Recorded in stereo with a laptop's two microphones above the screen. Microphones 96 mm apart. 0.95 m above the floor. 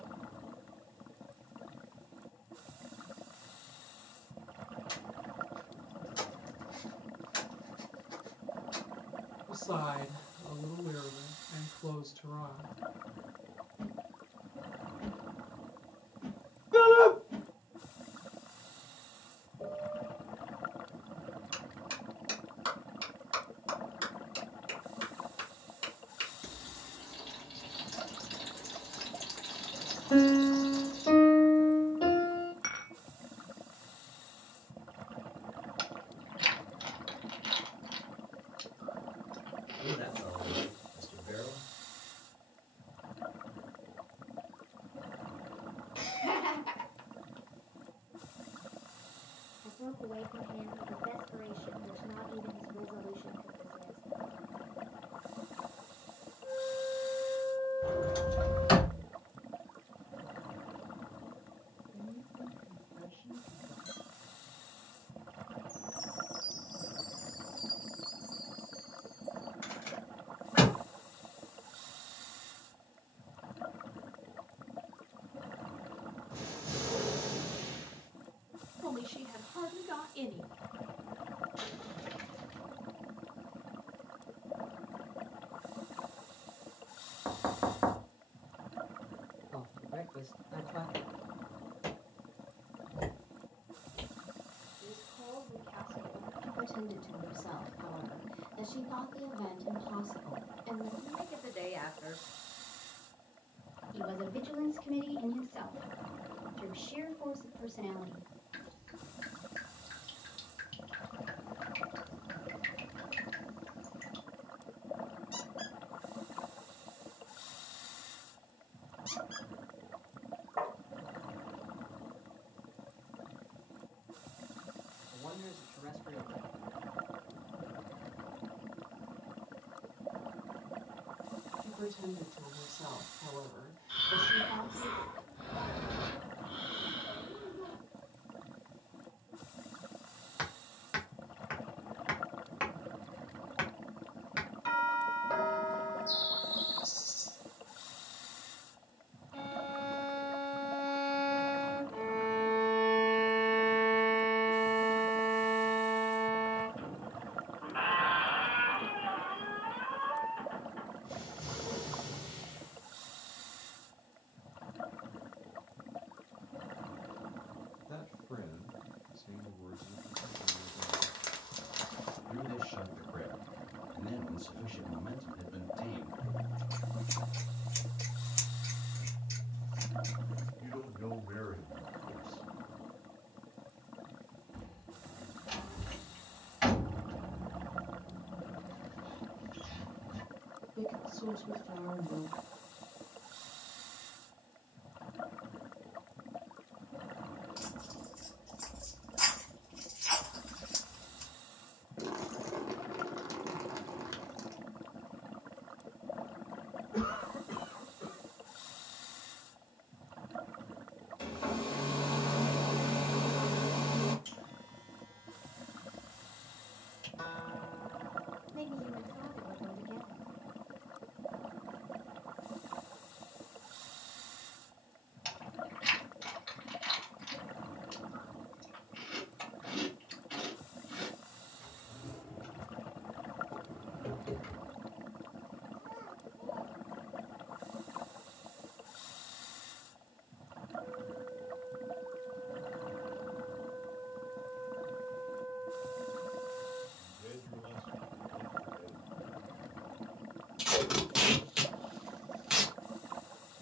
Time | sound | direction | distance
4.9 | breathing | 50° left (ahead or behind) | 0.9 m
9.5 | a woman speaking | 45° left (ahead or behind) | 0.8 m
13.8 | a whoosh | 5° right (ahead or behind) | 1.3 m
16.7 | a shout | 5° right (ahead or behind) | 0.8 m
19.6 | a piano | 5° left (ahead or behind) | 1.8 m
21.5 | a clap | 60° right (ahead or behind) | 1.3 m
26.4 | frying | 5° left (ahead or behind) | 1.8 m
30.1 | a piano | 65° left (ahead or behind) | 1.0 m
32.6 | dishes clattering | 40° right (ahead or behind) | 0.7 m
35.8 | chewing | 55° right (ahead or behind) | 0.6 m
39.8 | a man speaking | 80° left | 1.1 m
46.0 | laughter | 65° left (ahead or behind) | 0.8 m
49.6 | a woman speaking | 25° left (ahead or behind) | 0.9 m
56.4 | a flute | centre (ahead or behind) | 1.7 m
57.8 | a sliding door | 60° left (ahead or behind) | 1.3 m
61.9 | a woman speaking | 25° right (ahead or behind) | 0.6 m
63.9 | a clink | 85° left | 0.6 m
65.7 | a chime | 50° right (ahead or behind) | 0.5 m
69.6 | a rattle | 25° left (ahead or behind) | 1.0 m
76.3 | an explosion | 45° right (ahead or behind) | 1.4 m
78.8 | a woman speaking | centre (ahead or behind) | 1.0 m
81.6 | an explosion | centre (ahead or behind) | 1.0 m
87.2 | knocking | 25° right (ahead or behind) | 0.7 m
89.5 | a man speaking | 5° right (ahead or behind) | 0.9 m
90.9 | a clap | 35° right (ahead or behind) | 1.3 m
94.8 | a woman speaking | 45° right (ahead or behind) | 1.4 m
96.4 | a woman speaking | 55° left (ahead or behind) | 0.9 m
101.0 | a woman speaking | 20° left (ahead or behind) | 0.6 m
103.9 | a woman speaking | 5° left (ahead or behind) | 1.6 m
108.5 | dripping | 65° left (ahead or behind) | 1.5 m
115.3 | a squeak | 75° left (ahead or behind) | 0.5 m
120.6 | tapping | 20° right (ahead or behind) | 1.5 m
125.1 | a man speaking | centre (ahead or behind) | 0.8 m
131.6 | a woman speaking | 40° right (ahead or behind) | 1.1 m
133.9 | breathing | 70° left (ahead or behind) | 1.2 m
140.4 | hammering | 15° right (ahead or behind) | 0.7 m
144.7 | a doorbell | 45° left (ahead or behind) | 1.7 m
146.1 | a bird | 25° left (ahead or behind) | 0.6 m
149.3 | a violin | centre (ahead or behind) | 1.5 m
151.9 | a violin | 5° right (ahead or behind) | 1.4 m
156.8 | a squeak | 15° left (ahead or behind) | 1.1 m
161.0 | an explosion | 55° left (ahead or behind) | 1.3 m
167.9 | a man speaking | 40° left (ahead or behind) | 0.5 m
170.2 | frying | 50° left (ahead or behind) | 0.6 m
172.3 | a man speaking | centre (ahead or behind) | 1.7 m
176.2 | scissors | 30° right (ahead or behind) | 0.9 m
180.6 | a man speaking | centre (ahead or behind) | 1.7 m
184.5 | a door slam | centre (ahead or behind) | 1.7 m
190.8 | a woman speaking | 45° right (ahead or behind) | 1.1 m
197.6 | tearing paper | 5° right (ahead or behind) | 1.7 m
202.0 | a splash | 35° right (ahead or behind) | 0.6 m
206.9 | a cough | 50° left (ahead or behind) | 1.1 m
211.2 | a hair dryer | 60° left (ahead or behind) | 1.0 m
214.2 | a buzzer | 45° right (ahead or behind) | 1.0 m
217.2 | a guitar | 55° left (ahead or behind) | 1.2 m
218.5 | a woman speaking | 30° right (ahead or behind) | 0.6 m
225.2 | chewing | 15° left (ahead or behind) | 1.6 m
231.6 | a drawer | 10° left (ahead or behind) | 0.7 m
235.8 | a child speaking | 30° right (ahead or behind) | 1.0 m
240.8 | a flute | 35° right (ahead or behind) | 0.7 m
247.0 | a man speaking | 5° left (ahead or behind) | 1.7 m
250.6 | tape being pulled | 5° right (ahead or behind) | 0.5 m